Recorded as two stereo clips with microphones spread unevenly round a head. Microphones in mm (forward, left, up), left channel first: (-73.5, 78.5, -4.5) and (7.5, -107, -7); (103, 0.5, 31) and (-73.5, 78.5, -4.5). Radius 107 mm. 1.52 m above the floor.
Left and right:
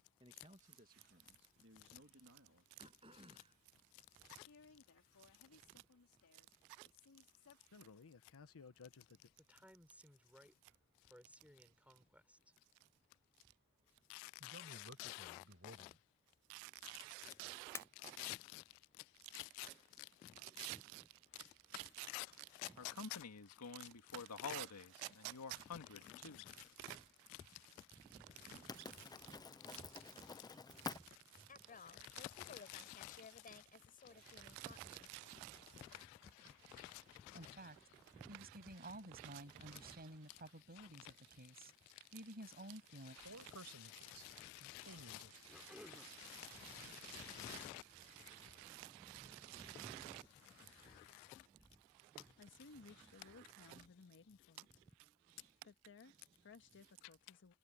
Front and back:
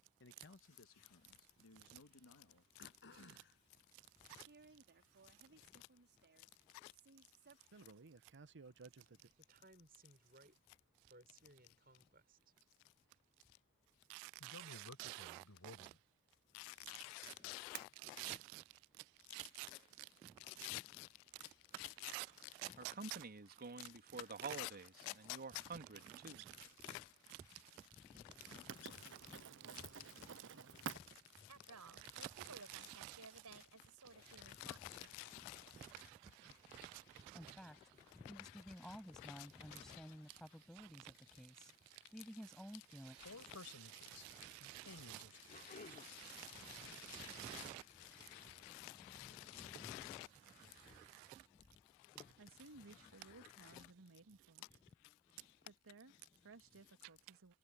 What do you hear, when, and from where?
0.2 s a man speaking: 5° left; by 2.7 s 35° right
2.8 s throat clearing: straight ahead
4.5 s a woman speaking: 125° left
7.7 s a man speaking: 130° left
9.4 s a woman speaking: 150° right
14.4 s a man speaking: 25° right
17.8 s breaking glass: straight behind
22.8 s a man speaking: 115° left
28.7 s writing: 175° right
31.5 s a woman speaking: 160° left
37.3 s a woman speaking: 110° right
43.2 s a man speaking: 40° right
45.5 s a cough: 20° left
52.4 s a woman speaking: 140° left